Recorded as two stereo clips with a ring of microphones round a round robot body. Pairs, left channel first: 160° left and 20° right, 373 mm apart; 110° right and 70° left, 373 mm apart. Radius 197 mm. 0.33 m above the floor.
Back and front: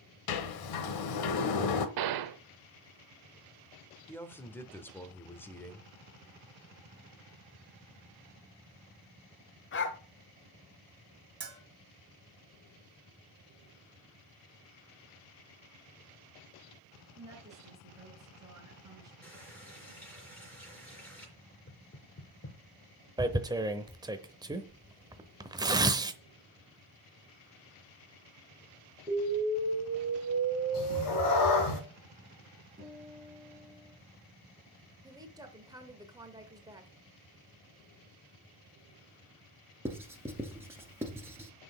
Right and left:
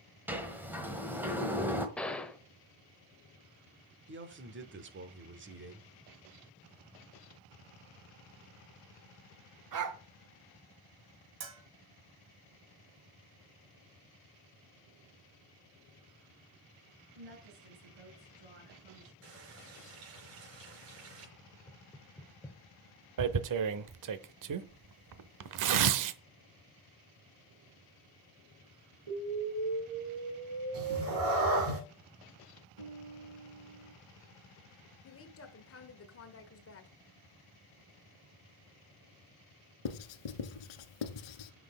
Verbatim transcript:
He often did this while he was eating. In that distance, the boat's drawn at lunch. Paper tearing, take two. He leaped up and pounded the Klondiker's back.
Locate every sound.
0.3 s a sliding door: 150° left, 1.2 m
2.0 s a gunshot: 25° right, 0.6 m
4.1 s a man speaking: 80° left, 1.0 m
9.7 s a dog barking: 100° left, 1.0 m
11.4 s a bell: 35° left, 2 m
17.1 s a woman speaking: 60° left, 5 m
19.2 s a running tap: 70° left, 4.5 m
21.7 s knocking: 170° left, 1.1 m
23.2 s tearing paper: 55° left, 0.8 m
29.1 s an explosion: 60° left, 3 m
30.7 s a cat meowing: 120° left, 2.5 m
32.8 s a guitar: 45° left, 5 m
35.0 s a woman speaking: 95° right, 1.5 m
39.9 s writing: 105° right, 1.2 m